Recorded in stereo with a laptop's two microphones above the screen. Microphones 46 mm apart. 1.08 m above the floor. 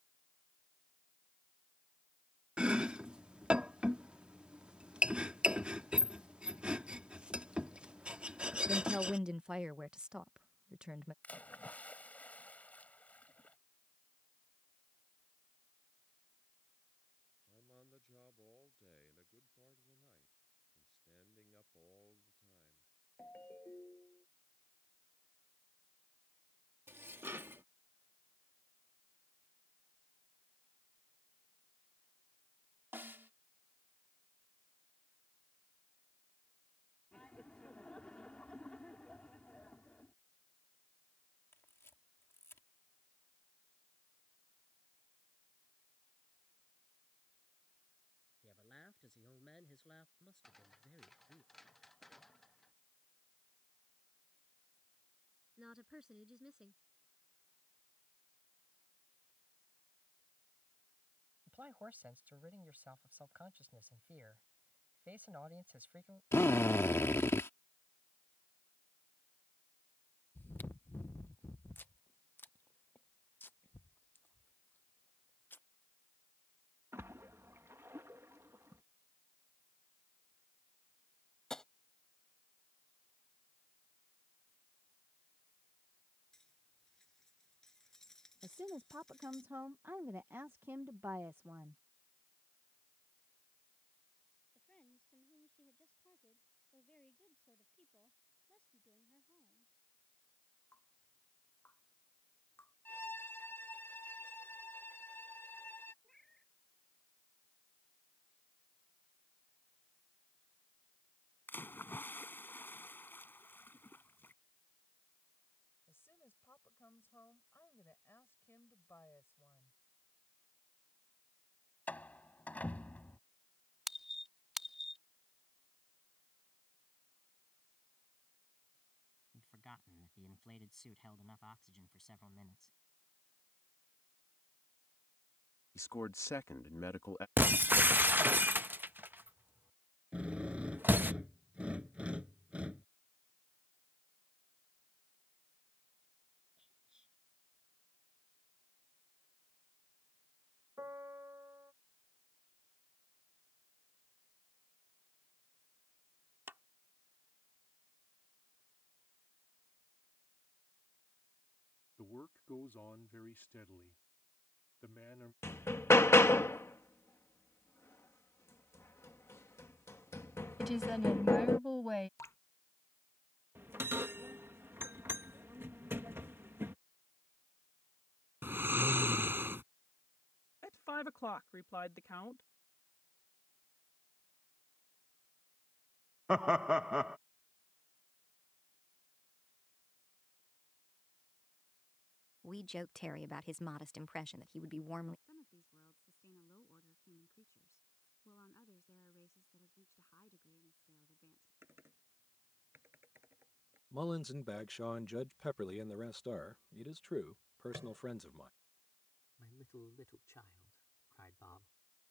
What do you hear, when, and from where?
2.6 s chopping: 20° right (ahead or behind)
8.7 s a woman speaking: 20° right (ahead or behind)
11.2 s a splash: 30° left (ahead or behind)
17.5 s a man speaking: 10° left (ahead or behind)
23.2 s a ringtone: 40° left (ahead or behind)
26.9 s dishes clattering: 55° right (ahead or behind)
32.9 s a snare drum: 50° right (ahead or behind)
37.1 s laughter: 20° left (ahead or behind)
41.5 s a camera shutter: 65° left (ahead or behind)
48.4 s a man speaking: 10° left (ahead or behind)
50.4 s footsteps: 5° left (ahead or behind)
55.6 s a woman speaking: 15° right (ahead or behind)
61.5 s a man speaking: 35° right (ahead or behind)
66.3 s a drill: 70° left (ahead or behind)
70.3 s chewing: 45° left (ahead or behind)
76.9 s a splash: 65° right (ahead or behind)
81.5 s tapping: 15° left (ahead or behind)
86.3 s cutlery clinking: 10° left (ahead or behind)
88.4 s a woman speaking: 55° right (ahead or behind)
94.5 s a woman speaking: 25° left (ahead or behind)
100.7 s dripping: 55° left (ahead or behind)
102.8 s a violin: 45° left (ahead or behind)
106.0 s a cat meowing: 5° left (ahead or behind)
111.5 s a splash: 45° left (ahead or behind)
115.9 s a woman speaking: 55° left (ahead or behind)
121.9 s a door slam: 35° left (ahead or behind)
123.9 s a squeak: centre (ahead or behind)
129.3 s a man speaking: 10° left (ahead or behind)
135.8 s a man speaking: 80° left
137.4 s breaking glass: 45° right (ahead or behind)
140.1 s a drill: 25° right (ahead or behind)
146.6 s whispering: 15° right (ahead or behind)
150.8 s a piano: 85° right
156.5 s a clap: 55° right (ahead or behind)
162.0 s a man speaking: 45° left (ahead or behind)
165.4 s hammering: 70° left (ahead or behind)
170.6 s a woman speaking: centre (ahead or behind)
172.2 s dripping: 75° left (ahead or behind)
173.6 s a bell: 60° right (ahead or behind)
178.4 s snoring: 50° right (ahead or behind)
180.6 s a woman speaking: 80° left
186.3 s laughter: 20° right (ahead or behind)
192.4 s a woman speaking: 5° left (ahead or behind)
195.3 s a woman speaking: 80° left
201.6 s typing on a keyboard: 55° right (ahead or behind)
203.9 s a man speaking: centre (ahead or behind)
207.7 s a microwave: 80° right
209.4 s a man speaking: 85° left